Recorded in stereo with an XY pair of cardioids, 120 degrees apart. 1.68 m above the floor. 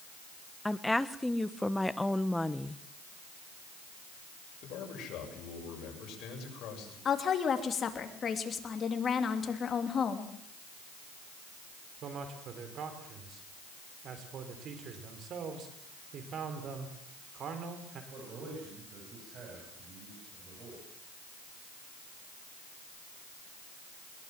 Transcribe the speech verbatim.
I'm asking you for my own money. The barbershop, you will remember, stands across... I'll tell you after supper, Grace responded and ran on to her own home. So much for their doctrines. As for the teachers themselves, he found them carnal and... What relation does this have to the use of the voice?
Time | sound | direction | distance
0.7 | a woman speaking | 5° left | 1.2 m
4.6 | a man speaking | 70° left | 7.5 m
7.0 | a woman speaking | 40° left | 3 m
12.0 | a man speaking | 55° right | 4.5 m
18.1 | a man speaking | 50° right | 9.5 m